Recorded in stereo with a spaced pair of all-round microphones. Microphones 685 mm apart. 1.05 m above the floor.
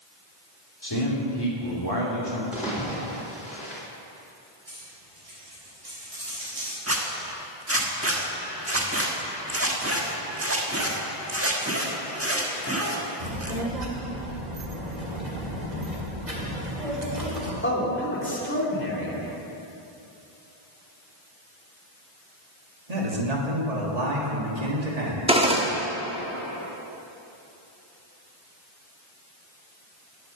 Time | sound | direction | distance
0.8 | a man speaking | 35° left (ahead or behind) | 3 m
2.5 | a splash | centre (ahead or behind) | 3 m
4.7 | cutlery clinking | 65° right (ahead or behind) | 4 m
6.9 | a zipper | 20° right (ahead or behind) | 1.4 m
13.2 | a child speaking | 85° right | 2.5 m
17.6 | a man speaking | 15° left (ahead or behind) | 2.5 m
22.9 | a man speaking | 65° right (ahead or behind) | 2 m
25.3 | a gunshot | 10° right (ahead or behind) | 1.1 m